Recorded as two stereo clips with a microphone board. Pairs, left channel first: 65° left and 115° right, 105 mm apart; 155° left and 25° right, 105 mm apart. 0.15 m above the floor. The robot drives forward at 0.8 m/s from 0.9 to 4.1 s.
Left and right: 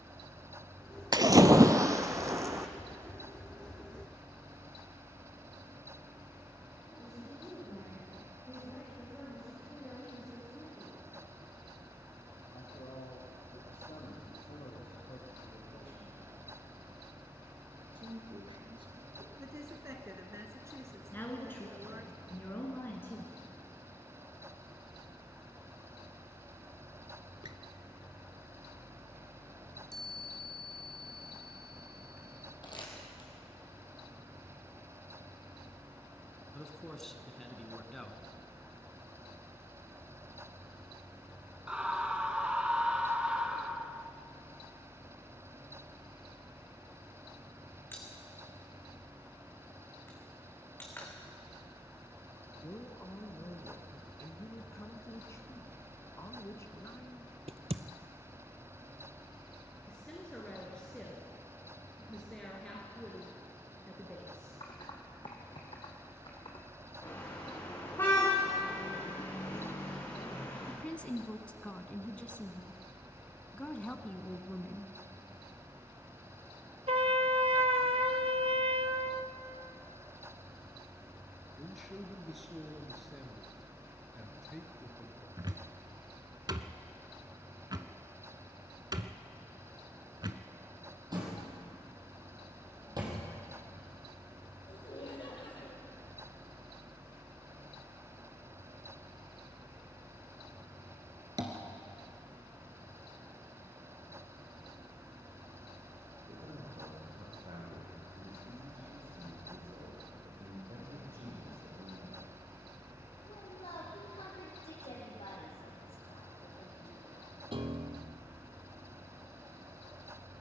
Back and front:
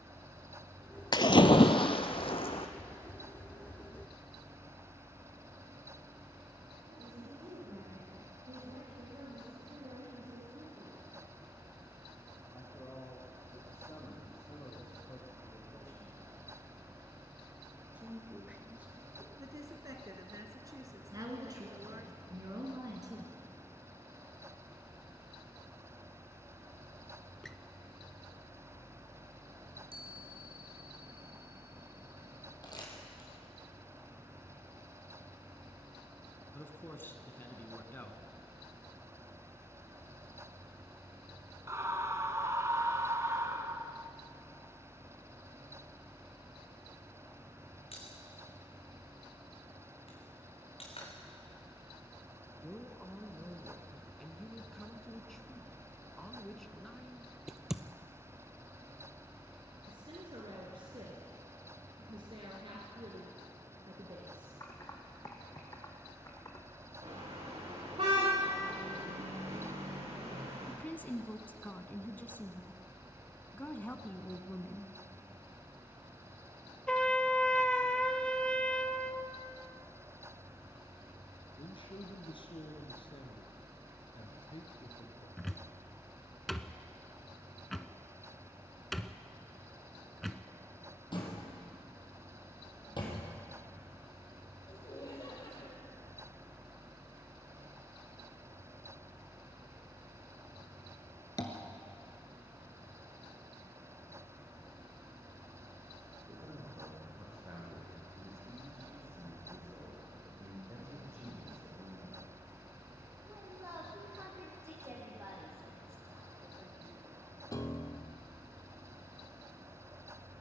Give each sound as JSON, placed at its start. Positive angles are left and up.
{"t": 1.1, "sound": "a splash", "azimuth_deg": -160, "distance_m": 0.5}
{"t": 6.9, "sound": "a woman speaking", "azimuth_deg": -20, "distance_m": 6.5}
{"t": 12.5, "sound": "a man speaking", "azimuth_deg": 95, "distance_m": 6.0}
{"t": 17.9, "sound": "a man speaking", "azimuth_deg": -95, "distance_m": 2.5}
{"t": 19.4, "sound": "a woman speaking", "azimuth_deg": -60, "distance_m": 2.0}
{"t": 21.1, "sound": "a woman speaking", "azimuth_deg": 5, "distance_m": 2.0}
{"t": 27.4, "sound": "a squeak", "azimuth_deg": -115, "distance_m": 0.5}
{"t": 29.6, "sound": "a chime", "azimuth_deg": -15, "distance_m": 2.0}
{"t": 32.6, "sound": "crumpling", "azimuth_deg": 110, "distance_m": 3.5}
{"t": 36.5, "sound": "a man speaking", "azimuth_deg": 145, "distance_m": 1.4}
{"t": 41.7, "sound": "a scream", "azimuth_deg": -40, "distance_m": 1.2}
{"t": 47.9, "sound": "a pop", "azimuth_deg": 135, "distance_m": 3.5}
{"t": 52.5, "sound": "a man speaking", "azimuth_deg": 75, "distance_m": 1.3}
{"t": 57.5, "sound": "a crack", "azimuth_deg": -110, "distance_m": 0.8}
{"t": 59.9, "sound": "a woman speaking", "azimuth_deg": -10, "distance_m": 2.5}
{"t": 64.6, "sound": "typing on a keyboard", "azimuth_deg": 100, "distance_m": 2.0}
{"t": 67.0, "sound": "a car horn", "azimuth_deg": 5, "distance_m": 8.5}
{"t": 70.7, "sound": "a woman speaking", "azimuth_deg": 120, "distance_m": 1.1}
{"t": 76.9, "sound": "a trumpet", "azimuth_deg": -120, "distance_m": 0.8}
{"t": 81.6, "sound": "a man speaking", "azimuth_deg": 160, "distance_m": 2.5}
{"t": 85.4, "sound": "a cupboard door", "azimuth_deg": -115, "distance_m": 0.8}
{"t": 91.1, "sound": "a door slam", "azimuth_deg": -160, "distance_m": 4.0}
{"t": 94.7, "sound": "laughter", "azimuth_deg": 110, "distance_m": 3.5}
{"t": 101.4, "sound": "tapping", "azimuth_deg": -160, "distance_m": 1.9}
{"t": 106.3, "sound": "a man speaking", "azimuth_deg": -85, "distance_m": 8.0}
{"t": 113.2, "sound": "a woman speaking", "azimuth_deg": 45, "distance_m": 6.5}
{"t": 117.5, "sound": "a piano", "azimuth_deg": -145, "distance_m": 0.9}